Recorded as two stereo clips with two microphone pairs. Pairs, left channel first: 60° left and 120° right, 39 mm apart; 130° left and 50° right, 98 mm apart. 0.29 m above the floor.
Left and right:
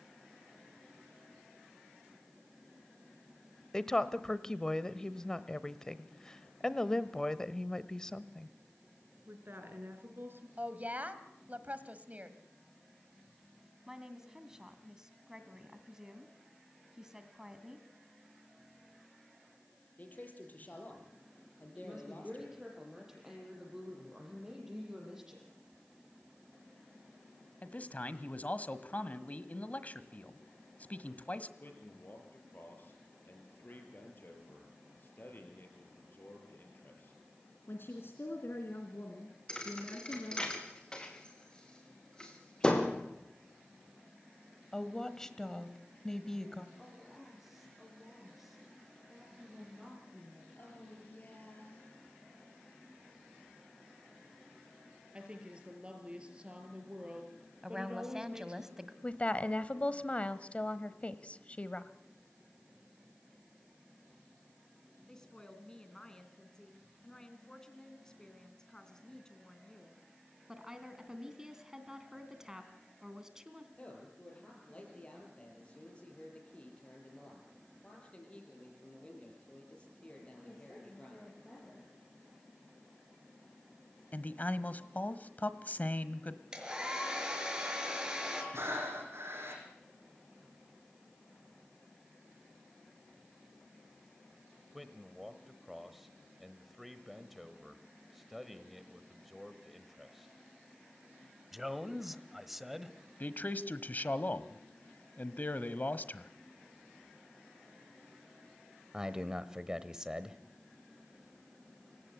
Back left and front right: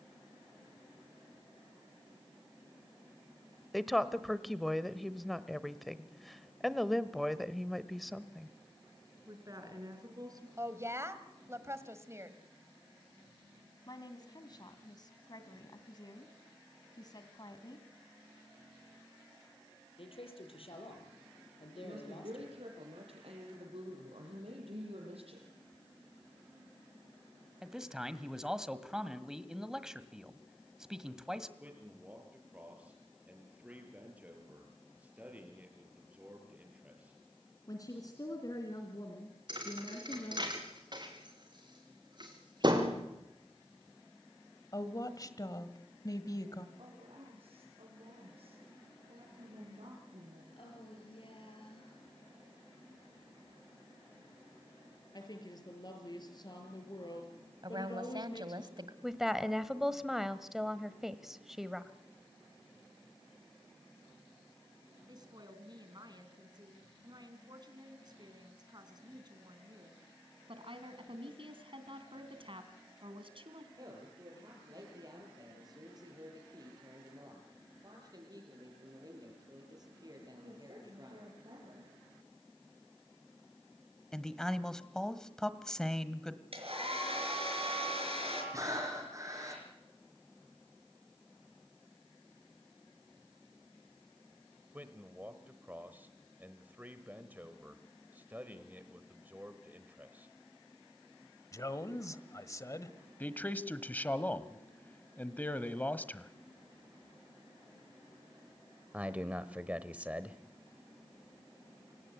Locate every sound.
3.7 s a woman speaking: 30° left, 1.0 m
9.3 s a woman speaking: 100° right, 4.5 m
10.6 s a woman speaking: 95° right, 1.8 m
13.9 s a woman speaking: 165° left, 1.9 m
20.0 s a man speaking: 105° left, 7 m
21.7 s a woman speaking: 40° right, 8 m
27.6 s a man speaking: 30° left, 1.4 m
31.6 s a man speaking: 25° left, 6.5 m
37.7 s a woman speaking: 80° left, 2.5 m
39.5 s a thud: 10° right, 5.5 m
44.7 s a woman speaking: 125° left, 1.8 m
46.8 s a woman speaking: 35° right, 8.5 m
50.5 s a woman speaking: 105° left, 6.5 m
55.1 s a woman speaking: 175° left, 5 m
57.6 s a woman speaking: 40° right, 1.6 m
59.0 s a woman speaking: 30° left, 1.1 m
65.1 s a woman speaking: 10° right, 3.5 m
70.5 s a woman speaking: 45° right, 3 m
73.8 s a man speaking: straight ahead, 9 m
80.4 s a woman speaking: 10° right, 7 m
84.1 s a man speaking: 45° left, 1.3 m
86.5 s a hair dryer: 50° right, 5.5 m
88.5 s breathing: 105° right, 6 m
94.7 s a man speaking: 35° right, 1.3 m
101.5 s a man speaking: 155° left, 1.3 m
103.2 s a man speaking: 60° left, 1.2 m
108.9 s a man speaking: 75° right, 0.9 m